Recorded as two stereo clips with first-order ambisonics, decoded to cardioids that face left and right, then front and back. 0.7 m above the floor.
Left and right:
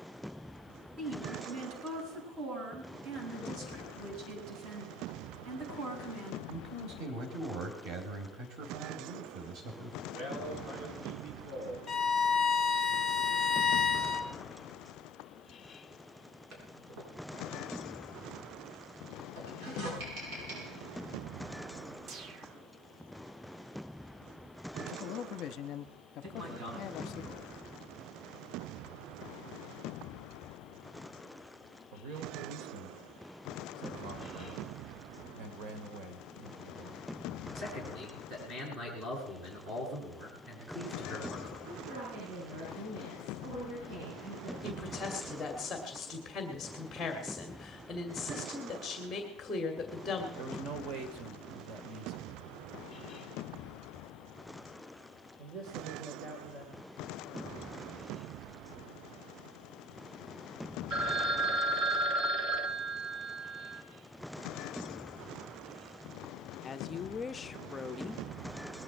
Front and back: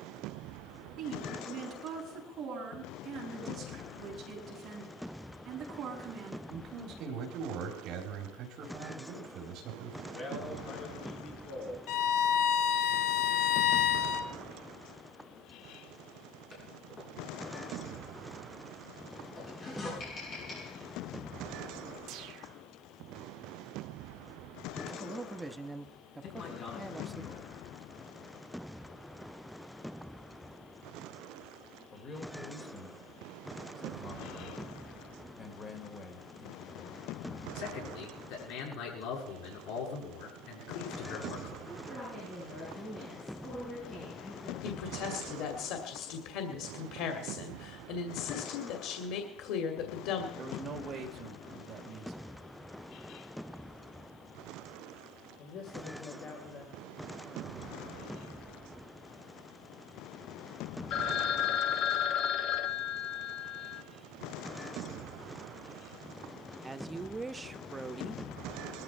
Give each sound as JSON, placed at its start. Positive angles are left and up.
{"t": 1.0, "sound": "a woman speaking", "azimuth_deg": -120, "distance_m": 6.5}
{"t": 6.5, "sound": "a man speaking", "azimuth_deg": -135, "distance_m": 4.0}
{"t": 10.1, "sound": "a man speaking", "azimuth_deg": -55, "distance_m": 8.0}
{"t": 11.9, "sound": "a violin", "azimuth_deg": 20, "distance_m": 1.0}
{"t": 16.5, "sound": "a toilet flushing", "azimuth_deg": -65, "distance_m": 6.0}
{"t": 20.0, "sound": "tapping", "azimuth_deg": -60, "distance_m": 9.0}
{"t": 22.1, "sound": "a whoosh", "azimuth_deg": -145, "distance_m": 0.9}
{"t": 24.8, "sound": "a man speaking", "azimuth_deg": 100, "distance_m": 0.7}
{"t": 26.2, "sound": "a man speaking", "azimuth_deg": -50, "distance_m": 5.0}
{"t": 31.9, "sound": "a man speaking", "azimuth_deg": -65, "distance_m": 2.5}
{"t": 37.5, "sound": "a man speaking", "azimuth_deg": -15, "distance_m": 7.5}
{"t": 41.6, "sound": "a woman speaking", "azimuth_deg": -70, "distance_m": 7.5}
{"t": 44.6, "sound": "a woman speaking", "azimuth_deg": 10, "distance_m": 2.0}
{"t": 50.4, "sound": "a man speaking", "azimuth_deg": -120, "distance_m": 2.0}
{"t": 55.4, "sound": "a man speaking", "azimuth_deg": -45, "distance_m": 3.0}
{"t": 60.9, "sound": "a phone ringing", "azimuth_deg": -35, "distance_m": 1.3}
{"t": 66.6, "sound": "a woman speaking", "azimuth_deg": 130, "distance_m": 0.5}